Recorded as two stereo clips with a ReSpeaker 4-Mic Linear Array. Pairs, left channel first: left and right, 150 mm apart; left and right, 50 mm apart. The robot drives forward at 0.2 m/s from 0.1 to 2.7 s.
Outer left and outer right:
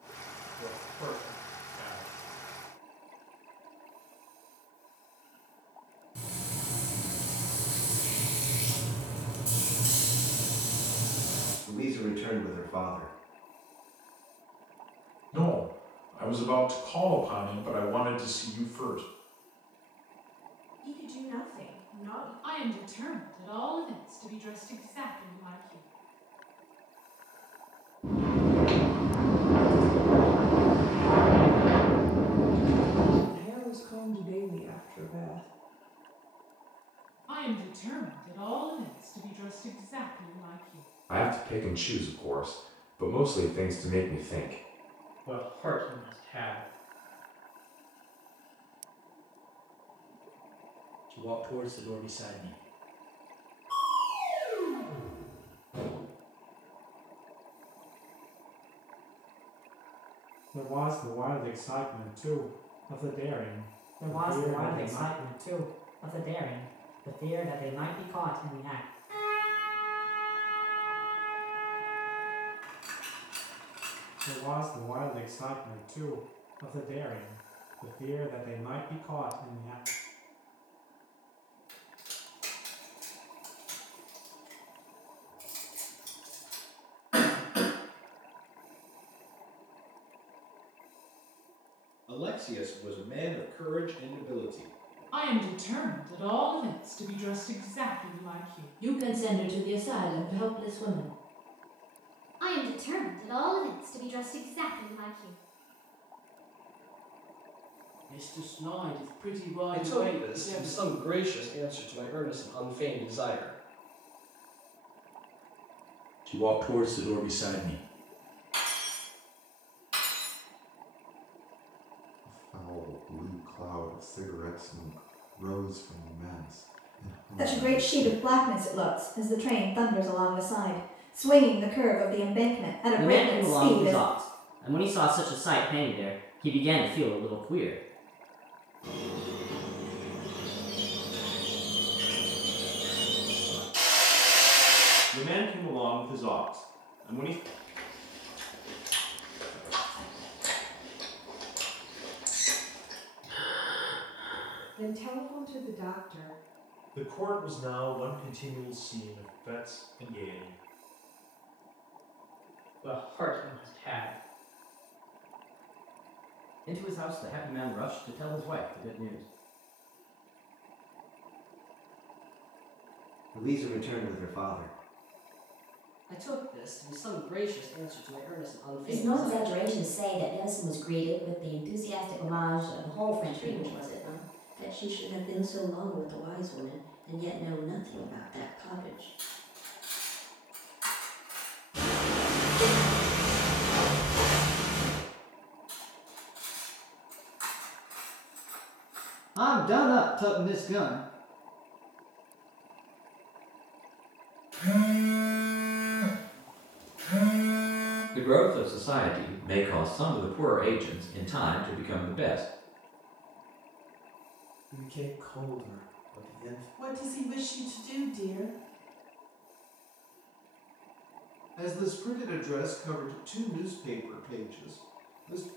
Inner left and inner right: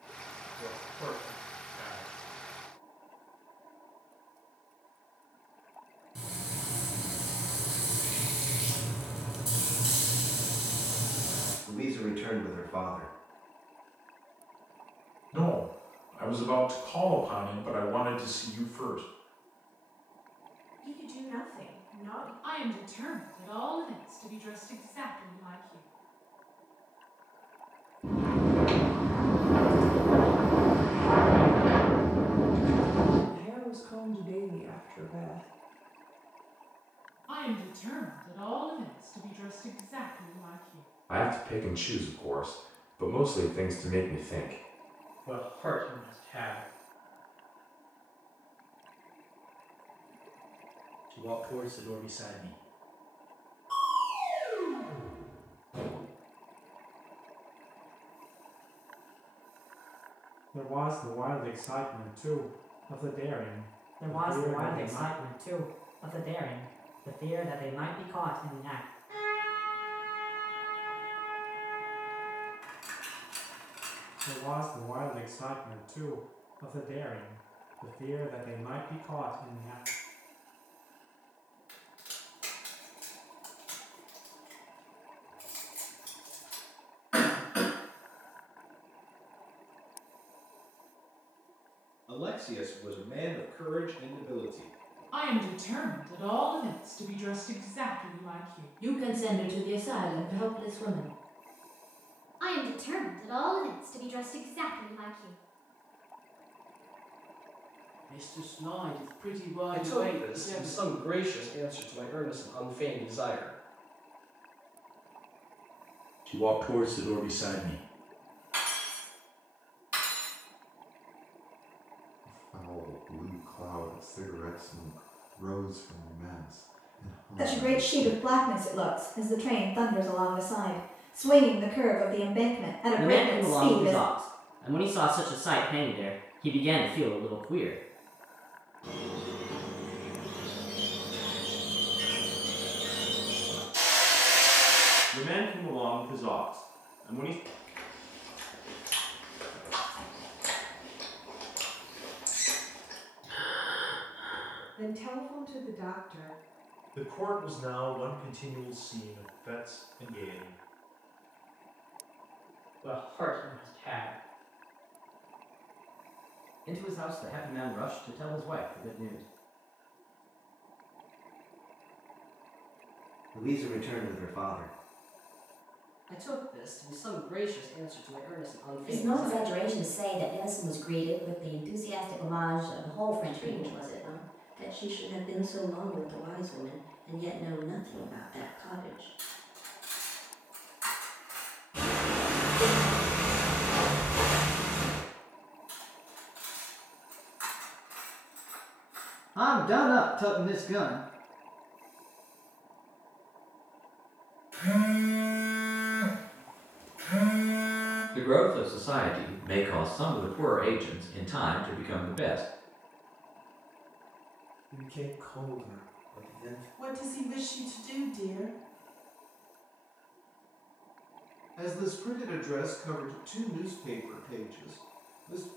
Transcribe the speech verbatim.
Louisa returned with her father. No, I was about to call upon him, but I wanted to see you first. He could do nothing. Not. I am determined at all events to be dressed exactly like you. Hair was combed daily after a bath. I am determined at all events to be dressed exactly like you. I have to pick and choose, of course, but mostly things to make me think. What heart you must have. To walk towards the door beside me. There was the wild excitement, too, of the daring. There was the, the wild excitement, might... too, of the daring, the fear that they might be caught in the act. There was the wild excitement, too, of the daring, the fear that they might be caught in the act. Alexius was a man of courage and ability. I am determined at all events to be dressed exactly like you. You can send her to the asylum for helpless women. I am determined at all events to be dressed exactly like you. Mister Slide is pretty wide awake. I told you this in some gracious answer to my earnest and unfeigned desire. She walked towards the door beside me. A foul blue cloud of cigarette smoke rose from the mass. Such a great sheet of blackness it looks as the train thunders along the side, swinging the curve of the embankment at a breakneck speed. The man came along was off, and when he saw such a sight hanging there, he began to feel a little queer. The man came along with his ox, and when he... Then telephone to the doctor. The court was now one continual scene of fetes and gaiety. What heart he must have. Into his house the happy man rushed to tell his wife the good news. Louisa returned with her father. I took this to be some gracious answer to my earnest and unfeigned. It's no exaggeration to say that Innocent was greeted with the enthusiastic homage of the whole French people, was it, um, that she should have been so long with the wise woman, and yet know nothing about that cottage. I'm done up tucking this gun. The growth of society may cause some of the poorer agents in time to become the best. You became colder, but the end. What does he wish you to do, dear? As this printed address covered two newspaper pages, this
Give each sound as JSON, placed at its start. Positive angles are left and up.
{"t": 0.6, "sound": "a man speaking", "side_deg": 20, "distance_m": 1.3}
{"t": 6.2, "sound": "frying", "side_deg": -10, "distance_m": 0.7}
{"t": 11.7, "sound": "a man speaking", "side_deg": -25, "distance_m": 1.8}
{"t": 15.3, "sound": "a man speaking", "side_deg": -15, "distance_m": 1.7}
{"t": 20.8, "sound": "a woman speaking", "side_deg": 5, "distance_m": 1.6}
{"t": 22.4, "sound": "a woman speaking", "side_deg": -5, "distance_m": 1.9}
{"t": 28.0, "sound": "snoring", "side_deg": -5, "distance_m": 1.0}
{"t": 33.3, "sound": "a woman speaking", "side_deg": -20, "distance_m": 1.9}
{"t": 37.3, "sound": "a woman speaking", "side_deg": 20, "distance_m": 1.0}
{"t": 41.1, "sound": "a man speaking", "side_deg": 10, "distance_m": 1.4}
{"t": 45.3, "sound": "a man speaking", "side_deg": 5, "distance_m": 1.4}
{"t": 51.1, "sound": "a man speaking", "side_deg": -45, "distance_m": 1.4}
{"t": 53.7, "sound": "crushing", "side_deg": 10, "distance_m": 1.2}
{"t": 60.5, "sound": "a man speaking", "side_deg": 20, "distance_m": 1.1}
{"t": 64.0, "sound": "a man speaking", "side_deg": -20, "distance_m": 1.1}
{"t": 69.1, "sound": "a trumpet", "side_deg": -55, "distance_m": 1.4}
{"t": 72.6, "sound": "a dropped coin", "side_deg": -5, "distance_m": 0.5}
{"t": 74.2, "sound": "a man speaking", "side_deg": 10, "distance_m": 1.2}
{"t": 79.8, "sound": "a finger snap", "side_deg": -30, "distance_m": 1.9}
{"t": 81.7, "sound": "a crack", "side_deg": -25, "distance_m": 1.4}
{"t": 87.1, "sound": "a cough", "side_deg": 10, "distance_m": 1.8}
{"t": 92.1, "sound": "a man speaking", "side_deg": -35, "distance_m": 1.6}
{"t": 95.1, "sound": "a woman speaking", "side_deg": -10, "distance_m": 1.2}
{"t": 98.8, "sound": "a woman speaking", "side_deg": -20, "distance_m": 1.1}
{"t": 102.4, "sound": "a woman speaking", "side_deg": -30, "distance_m": 1.9}
{"t": 108.1, "sound": "a woman speaking", "side_deg": -15, "distance_m": 1.1}
{"t": 109.7, "sound": "a man speaking", "side_deg": -10, "distance_m": 1.7}
{"t": 116.3, "sound": "a man speaking", "side_deg": 25, "distance_m": 1.2}
{"t": 118.5, "sound": "cutlery clinking", "side_deg": -40, "distance_m": 1.0}
{"t": 119.9, "sound": "cutlery clinking", "side_deg": -35, "distance_m": 1.7}
{"t": 122.2, "sound": "a man speaking", "side_deg": -20, "distance_m": 1.1}
{"t": 127.4, "sound": "a woman speaking", "side_deg": 10, "distance_m": 1.2}
{"t": 133.0, "sound": "a man speaking", "side_deg": -15, "distance_m": 1.1}
{"t": 138.8, "sound": "a squeak", "side_deg": 15, "distance_m": 1.4}
{"t": 143.7, "sound": "hammering", "side_deg": -60, "distance_m": 1.6}
{"t": 145.1, "sound": "a man speaking", "side_deg": -5, "distance_m": 1.1}
{"t": 147.4, "sound": "chewing", "side_deg": 35, "distance_m": 0.7}
{"t": 153.2, "sound": "breathing", "side_deg": -30, "distance_m": 1.6}
{"t": 154.8, "sound": "a woman speaking", "side_deg": -25, "distance_m": 1.1}
{"t": 156.9, "sound": "a man speaking", "side_deg": -15, "distance_m": 1.2}
{"t": 162.8, "sound": "a man speaking", "side_deg": -10, "distance_m": 1.9}
{"t": 166.7, "sound": "a man speaking", "side_deg": 15, "distance_m": 1.0}
{"t": 173.3, "sound": "a man speaking", "side_deg": 25, "distance_m": 1.2}
{"t": 176.1, "sound": "a man speaking", "side_deg": -5, "distance_m": 1.1}
{"t": 178.9, "sound": "a woman speaking", "side_deg": -5, "distance_m": 1.7}
{"t": 183.2, "sound": "a woman speaking", "side_deg": -25, "distance_m": 1.8}
{"t": 189.2, "sound": "cutlery clinking", "side_deg": -35, "distance_m": 1.8}
{"t": 191.7, "sound": "breathing", "side_deg": 30, "distance_m": 1.4}
{"t": 195.7, "sound": "cutlery clinking", "side_deg": -35, "distance_m": 1.0}
{"t": 199.3, "sound": "a man speaking", "side_deg": -30, "distance_m": 1.4}
{"t": 204.5, "sound": "a phone buzzing", "side_deg": -45, "distance_m": 0.7}
{"t": 208.1, "sound": "a man speaking", "side_deg": 15, "distance_m": 1.5}
{"t": 214.7, "sound": "a man speaking", "side_deg": -45, "distance_m": 1.8}
{"t": 216.8, "sound": "a woman speaking", "side_deg": 5, "distance_m": 1.6}
{"t": 221.6, "sound": "a man speaking", "side_deg": 15, "distance_m": 1.4}